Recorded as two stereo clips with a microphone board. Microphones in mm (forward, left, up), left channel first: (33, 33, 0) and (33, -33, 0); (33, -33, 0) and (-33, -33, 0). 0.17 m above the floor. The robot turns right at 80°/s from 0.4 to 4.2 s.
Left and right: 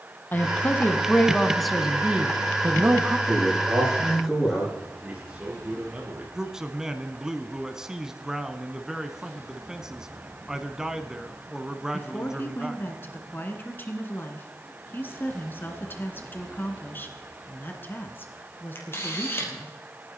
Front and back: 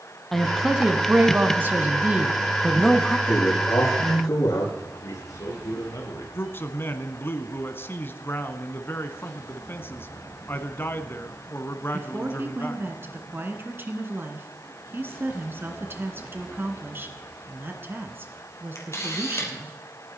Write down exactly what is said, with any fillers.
I have plenty of brave officers indeed, but no They would often go out with so good a memory. Groups of men in blue who had seized ground in the very front of the defenses either died there or were gradually Before driven he went back. back to the quiet routine of life, he set himself a task to accomplish, and that task was the solution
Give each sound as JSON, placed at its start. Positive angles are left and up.
{"t": 0.3, "sound": "a man speaking", "azimuth_deg": 80, "distance_m": 1.2}
{"t": 3.3, "sound": "a man speaking", "azimuth_deg": -75, "distance_m": 8.5}
{"t": 5.0, "sound": "a man speaking", "azimuth_deg": -20, "distance_m": 3.5}
{"t": 6.3, "sound": "a man speaking", "azimuth_deg": -15, "distance_m": 1.2}
{"t": 11.9, "sound": "a woman speaking", "azimuth_deg": 135, "distance_m": 1.9}
{"t": 18.8, "sound": "a camera shutter", "azimuth_deg": 40, "distance_m": 4.0}